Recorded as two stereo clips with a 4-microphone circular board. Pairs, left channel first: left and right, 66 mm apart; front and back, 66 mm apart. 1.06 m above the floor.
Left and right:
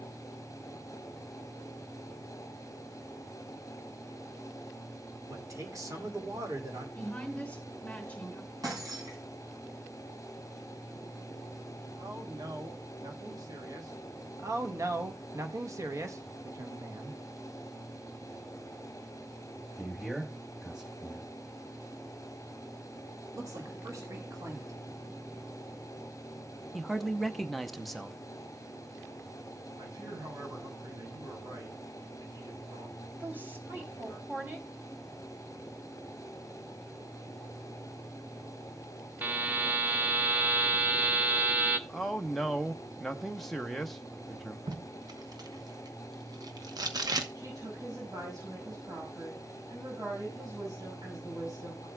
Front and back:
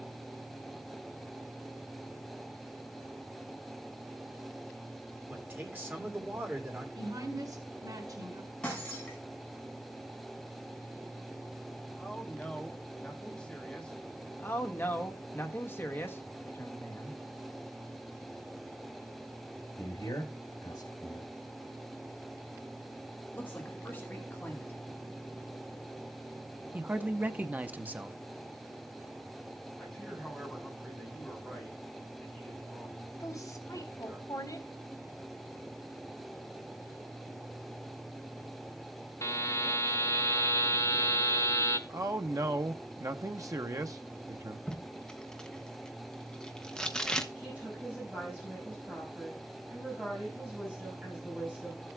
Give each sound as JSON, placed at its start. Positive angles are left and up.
{"t": 5.3, "sound": "a man speaking", "azimuth_deg": -120, "distance_m": 2.5}
{"t": 7.0, "sound": "a woman speaking", "azimuth_deg": 160, "distance_m": 2.5}
{"t": 8.6, "sound": "breaking glass", "azimuth_deg": -75, "distance_m": 6.0}
{"t": 11.9, "sound": "a man speaking", "azimuth_deg": -75, "distance_m": 1.6}
{"t": 14.4, "sound": "a man speaking", "azimuth_deg": -55, "distance_m": 1.1}
{"t": 19.8, "sound": "a man speaking", "azimuth_deg": -5, "distance_m": 1.5}
{"t": 23.3, "sound": "a woman speaking", "azimuth_deg": -60, "distance_m": 2.0}
{"t": 26.7, "sound": "a man speaking", "azimuth_deg": 175, "distance_m": 0.6}
{"t": 29.8, "sound": "a man speaking", "azimuth_deg": -90, "distance_m": 7.0}
{"t": 33.2, "sound": "a woman speaking", "azimuth_deg": -30, "distance_m": 3.0}
{"t": 39.2, "sound": "a buzzer", "azimuth_deg": -30, "distance_m": 0.8}
{"t": 41.9, "sound": "a man speaking", "azimuth_deg": 175, "distance_m": 0.7}
{"t": 44.7, "sound": "tape being pulled", "azimuth_deg": -80, "distance_m": 1.0}
{"t": 47.4, "sound": "a woman speaking", "azimuth_deg": -110, "distance_m": 6.0}